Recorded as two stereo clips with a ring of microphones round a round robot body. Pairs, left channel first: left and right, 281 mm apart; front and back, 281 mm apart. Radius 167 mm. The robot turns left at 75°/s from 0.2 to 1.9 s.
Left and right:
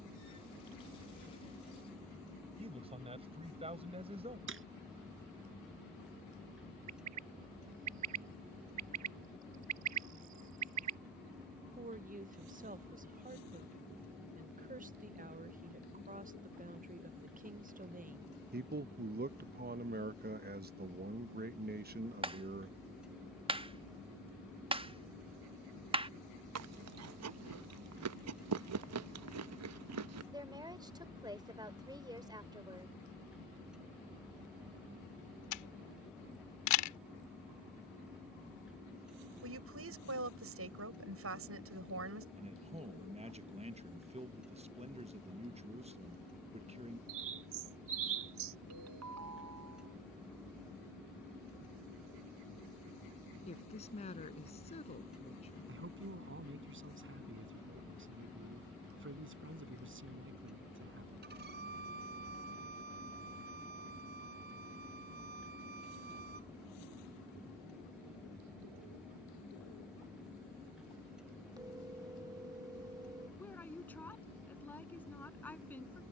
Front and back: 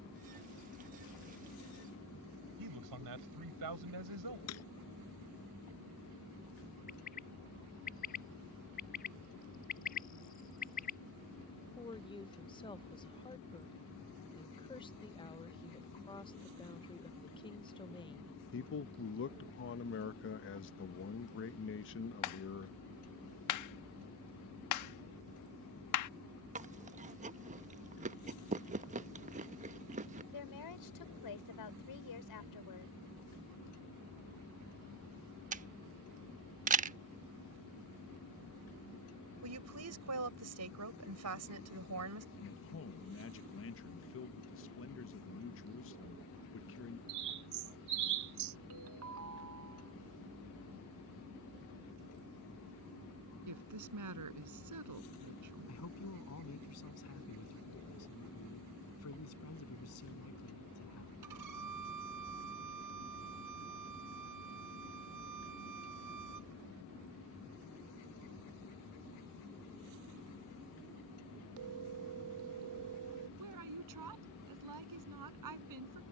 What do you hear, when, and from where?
2.6 s a man speaking: 165° right
4.5 s breaking glass: 45° right
6.9 s a bird: 65° right
11.8 s a woman speaking: 60° right
18.5 s a man speaking: 40° right
22.2 s a clap: 20° right
26.6 s chewing: 115° right
30.3 s a woman speaking: 15° right
35.5 s a camera shutter: 120° left
39.4 s a woman speaking: 140° right
42.4 s a man speaking: 25° right
47.1 s a bird: 140° right
48.7 s a ringtone: 135° right
53.5 s a woman speaking: 160° left
55.7 s a man speaking: 45° right
61.2 s a violin: 150° right
71.6 s a phone ringing: 170° right
73.4 s a woman speaking: 175° left